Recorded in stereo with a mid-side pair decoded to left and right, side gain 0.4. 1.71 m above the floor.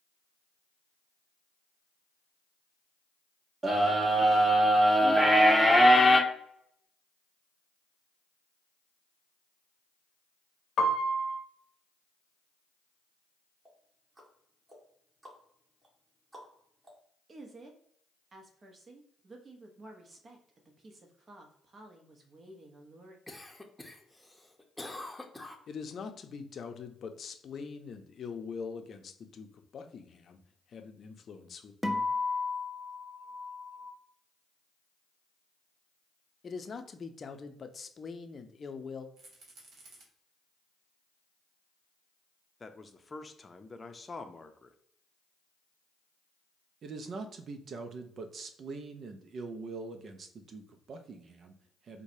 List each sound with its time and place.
3.6 s a scream: 40° right, 1.7 m; by 6.2 s 15° left, 0.8 m
10.8 s a piano: 65° left, 0.8 m
13.7 s ticking: 30° right, 1.7 m
17.3 s a woman speaking: 45° right, 1.0 m
23.3 s a cough: straight ahead, 0.9 m
25.7 s a man speaking: 50° left, 0.6 m
31.8 s a guitar: 5° right, 0.6 m
36.4 s a man speaking: 40° left, 0.6 m
39.2 s a rattle: 70° right, 1.2 m
42.6 s a man speaking: 25° left, 0.6 m
46.8 s a man speaking: 60° right, 0.5 m